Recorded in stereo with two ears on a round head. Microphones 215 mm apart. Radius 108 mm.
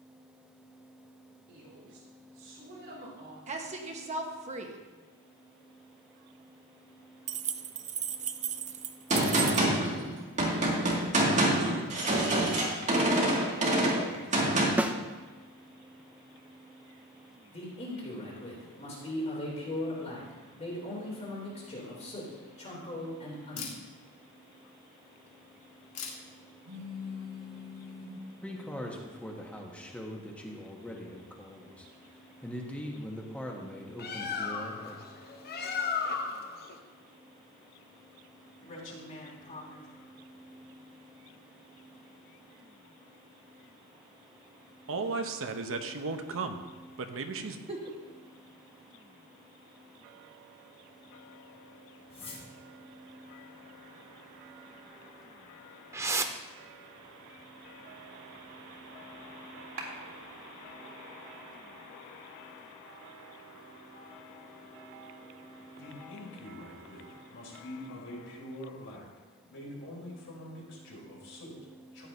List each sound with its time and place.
1.5 s a woman speaking: 80° right, 3 m; by 3.4 s 40° right (ahead or behind), 3.5 m
3.5 s a woman speaking: 30° right (ahead or behind), 1.2 m
7.3 s keys jangling: 30° right (ahead or behind), 0.5 m
9.1 s a gunshot: 30° right (ahead or behind), 2 m
14.8 s a snare drum: 5° right (ahead or behind), 0.5 m
17.5 s a man speaking: 30° left (ahead or behind), 3 m
23.6 s a camera shutter: 65° left (ahead or behind), 1.8 m
26.6 s a phone buzzing: 65° right (ahead or behind), 4 m
28.4 s a man speaking: 5° left (ahead or behind), 1.2 m
34.0 s a bird: 40° left (ahead or behind), 0.8 m
38.6 s a woman speaking: 35° left (ahead or behind), 3 m
44.9 s a man speaking: 60° right (ahead or behind), 0.8 m
47.7 s a giggle: 25° right (ahead or behind), 1.2 m
52.1 s a whoosh: 25° left (ahead or behind), 2 m
55.9 s a whoosh: 10° right (ahead or behind), 0.5 m
59.8 s a clap: 70° right (ahead or behind), 1.9 m
65.8 s a man speaking: 55° left (ahead or behind), 3.5 m